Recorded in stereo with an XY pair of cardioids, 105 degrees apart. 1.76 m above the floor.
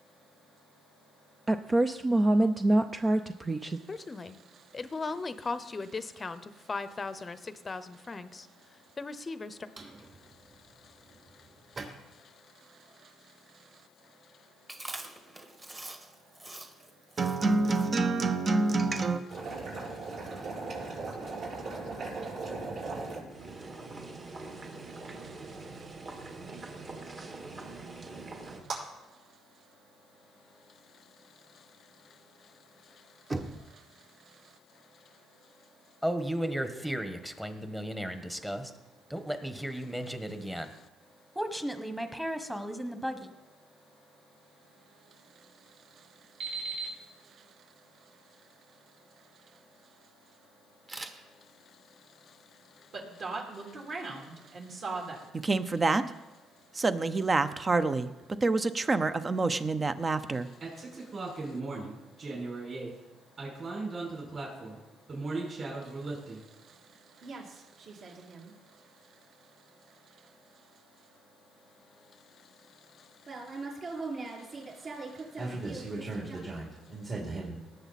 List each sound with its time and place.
1.5 s a woman speaking: 20° right, 0.5 m
3.9 s a woman speaking: 25° left, 0.8 m
9.8 s a drawer: 45° right, 3.5 m
14.7 s chewing: 20° right, 1.5 m
17.2 s a guitar: 35° right, 0.8 m
19.3 s boiling: 60° right, 7 m
23.3 s boiling: 40° right, 2 m
28.7 s a clap: 55° right, 6 m
33.3 s knocking: 20° right, 1.2 m
36.0 s a man speaking: 5° right, 1.2 m
41.4 s a woman speaking: 5° right, 1.3 m
46.4 s an alarm clock: 65° right, 4.5 m
50.9 s a camera shutter: 30° right, 1.5 m
52.9 s a woman speaking: 50° right, 3.5 m
55.3 s a man speaking: 25° right, 0.7 m
60.6 s a man speaking: 40° right, 5.5 m
67.2 s a woman speaking: 50° right, 2.5 m
73.3 s a woman speaking: 35° right, 5 m
75.4 s a man speaking: 45° right, 3 m